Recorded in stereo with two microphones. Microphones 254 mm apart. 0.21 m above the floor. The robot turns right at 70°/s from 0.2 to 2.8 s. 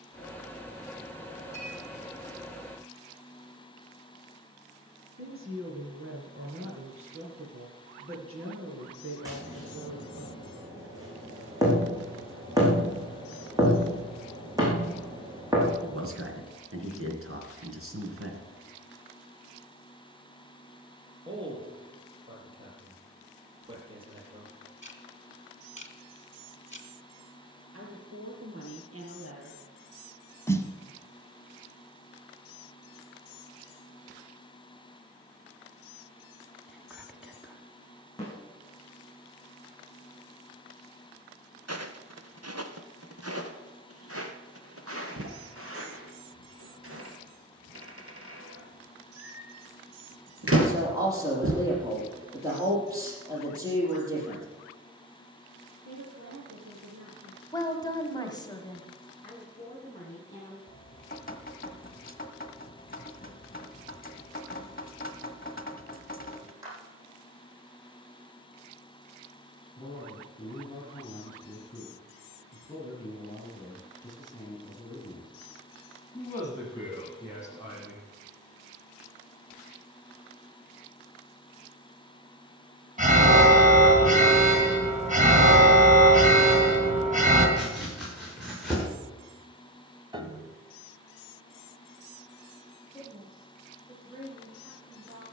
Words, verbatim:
Things yielding rent are not indestructible, but generally take off the show. It was good, and he did talk into some effect. Hold, barked the captain. What answered Echo? I will forward the money and a letter. Also was Leopold, but the hopes of the two were different. Well done, my servant. I will forward the money and... However, the name of our command was clear. The folder being allowed away was the same as the original. Who was the girl? He asked idly.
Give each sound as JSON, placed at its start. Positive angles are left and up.
{"t": 1.5, "sound": "a clink", "side_deg": 10, "distance_m": 5.5}
{"t": 5.2, "sound": "a woman speaking", "side_deg": -55, "distance_m": 3.5}
{"t": 9.2, "sound": "tapping", "side_deg": -15, "distance_m": 4.5}
{"t": 15.8, "sound": "a man speaking", "side_deg": -60, "distance_m": 3.5}
{"t": 21.2, "sound": "a man speaking", "side_deg": -20, "distance_m": 5.0}
{"t": 24.8, "sound": "ticking", "side_deg": 30, "distance_m": 1.9}
{"t": 27.7, "sound": "a woman speaking", "side_deg": -65, "distance_m": 4.5}
{"t": 30.5, "sound": "a snare drum", "side_deg": 10, "distance_m": 1.2}
{"t": 36.7, "sound": "whispering", "side_deg": 0, "distance_m": 1.4}
{"t": 38.2, "sound": "a snare drum", "side_deg": 10, "distance_m": 9.0}
{"t": 41.7, "sound": "footsteps", "side_deg": -85, "distance_m": 1.7}
{"t": 45.2, "sound": "a door slam", "side_deg": -65, "distance_m": 3.0}
{"t": 50.6, "sound": "a man speaking", "side_deg": -15, "distance_m": 6.0}
{"t": 55.9, "sound": "a woman speaking", "side_deg": -75, "distance_m": 4.5}
{"t": 57.5, "sound": "a woman speaking", "side_deg": 15, "distance_m": 1.6}
{"t": 59.2, "sound": "a woman speaking", "side_deg": 15, "distance_m": 8.5}
{"t": 60.7, "sound": "dripping", "side_deg": 35, "distance_m": 1.5}
{"t": 66.6, "sound": "a clap", "side_deg": -15, "distance_m": 7.0}
{"t": 69.8, "sound": "a man speaking", "side_deg": 15, "distance_m": 5.5}
{"t": 76.1, "sound": "a man speaking", "side_deg": 10, "distance_m": 9.0}
{"t": 83.0, "sound": "an alarm", "side_deg": -30, "distance_m": 3.0}
{"t": 87.6, "sound": "chopping", "side_deg": 0, "distance_m": 8.0}
{"t": 90.1, "sound": "a piano", "side_deg": -20, "distance_m": 1.3}
{"t": 92.9, "sound": "a woman speaking", "side_deg": -15, "distance_m": 7.0}